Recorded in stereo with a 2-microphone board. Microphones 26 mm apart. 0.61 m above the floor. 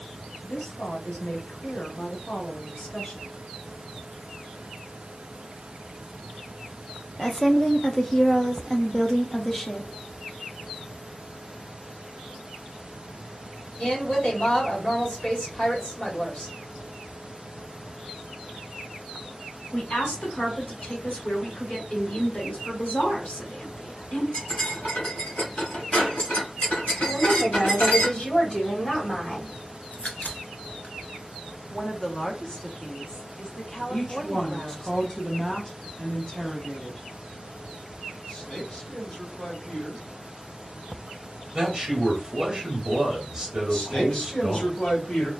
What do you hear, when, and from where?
0.4 s a woman speaking: 55° left (ahead or behind), 1.1 m
7.2 s a woman speaking: 15° left (ahead or behind), 0.6 m
13.8 s a woman speaking: 40° left (ahead or behind), 1.7 m
19.7 s a woman speaking: 55° left (ahead or behind), 1.7 m
24.3 s cutlery clinking: 60° left (ahead or behind), 1.8 m
27.1 s a woman speaking: 35° left (ahead or behind), 2 m
29.9 s a crack: 60° left (ahead or behind), 0.7 m
31.7 s a woman speaking: 25° left (ahead or behind), 0.8 m
33.9 s a woman speaking: 30° left (ahead or behind), 0.8 m
38.3 s a man speaking: 45° left (ahead or behind), 1.9 m
41.5 s a man speaking: 25° right (ahead or behind), 1.0 m
43.7 s a man speaking: 40° left (ahead or behind), 1.9 m